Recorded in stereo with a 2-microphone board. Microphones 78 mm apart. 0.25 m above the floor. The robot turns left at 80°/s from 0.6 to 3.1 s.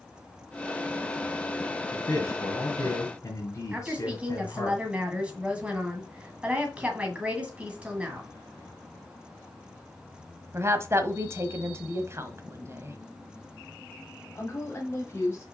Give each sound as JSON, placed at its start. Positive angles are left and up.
{"t": 1.9, "sound": "a man speaking", "azimuth_deg": 155, "distance_m": 2.5}
{"t": 3.7, "sound": "a woman speaking", "side_deg": -15, "distance_m": 2.0}
{"t": 10.5, "sound": "a woman speaking", "side_deg": -35, "distance_m": 1.1}
{"t": 14.3, "sound": "a woman speaking", "side_deg": 35, "distance_m": 1.7}